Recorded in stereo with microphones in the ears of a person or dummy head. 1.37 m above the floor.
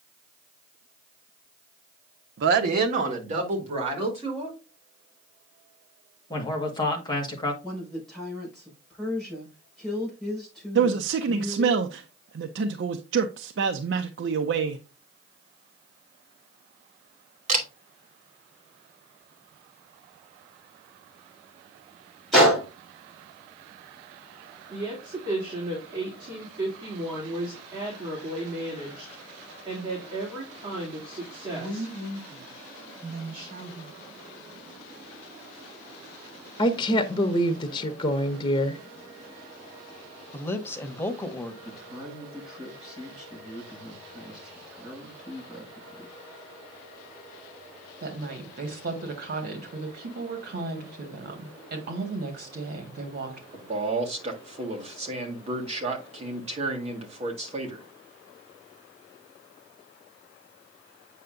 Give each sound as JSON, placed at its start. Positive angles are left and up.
{"t": 2.4, "sound": "a woman speaking", "side_deg": -70, "distance_m": 0.8}
{"t": 6.3, "sound": "a man speaking", "side_deg": 25, "distance_m": 1.7}
{"t": 7.6, "sound": "a woman speaking", "side_deg": 5, "distance_m": 5.0}
{"t": 10.8, "sound": "a man speaking", "side_deg": -65, "distance_m": 0.6}
{"t": 17.5, "sound": "a camera shutter", "side_deg": -40, "distance_m": 1.2}
{"t": 22.3, "sound": "a gunshot", "side_deg": 0, "distance_m": 3.5}
{"t": 24.7, "sound": "a woman speaking", "side_deg": -25, "distance_m": 3.0}
{"t": 31.5, "sound": "a woman speaking", "side_deg": -40, "distance_m": 3.5}
{"t": 36.6, "sound": "a woman speaking", "side_deg": 25, "distance_m": 0.7}
{"t": 40.3, "sound": "a man speaking", "side_deg": 10, "distance_m": 0.9}
{"t": 41.6, "sound": "a man speaking", "side_deg": 0, "distance_m": 6.5}
{"t": 48.0, "sound": "a woman speaking", "side_deg": -55, "distance_m": 1.8}
{"t": 53.5, "sound": "a man speaking", "side_deg": -35, "distance_m": 1.7}